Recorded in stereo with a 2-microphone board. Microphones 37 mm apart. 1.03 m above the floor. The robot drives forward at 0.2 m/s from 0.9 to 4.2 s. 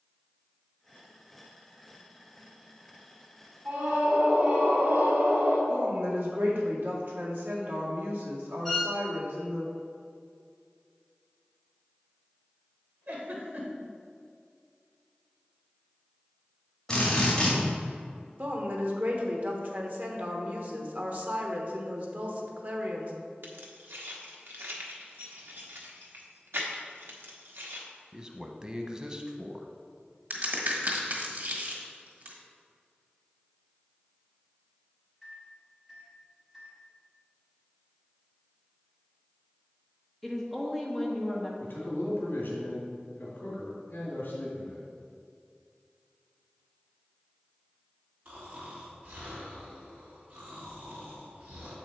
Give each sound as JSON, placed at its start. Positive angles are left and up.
{"t": 3.6, "sound": "a scream", "side_deg": -70, "distance_m": 1.9}
{"t": 5.7, "sound": "a woman speaking", "side_deg": -65, "distance_m": 1.8}
{"t": 8.7, "sound": "a violin", "side_deg": 5, "distance_m": 1.6}
{"t": 13.1, "sound": "a giggle", "side_deg": -60, "distance_m": 1.4}
{"t": 16.9, "sound": "a drill", "side_deg": 20, "distance_m": 2.0}
{"t": 18.4, "sound": "a woman speaking", "side_deg": -50, "distance_m": 1.1}
{"t": 23.4, "sound": "keys jangling", "side_deg": -85, "distance_m": 1.1}
{"t": 28.1, "sound": "a man speaking", "side_deg": -20, "distance_m": 0.8}
{"t": 30.3, "sound": "a crack", "side_deg": -60, "distance_m": 1.5}
{"t": 35.2, "sound": "a microwave", "side_deg": -10, "distance_m": 2.5}
{"t": 40.2, "sound": "a woman speaking", "side_deg": 0, "distance_m": 1.4}
{"t": 41.6, "sound": "a man speaking", "side_deg": 70, "distance_m": 2.5}
{"t": 48.2, "sound": "snoring", "side_deg": -55, "distance_m": 2.5}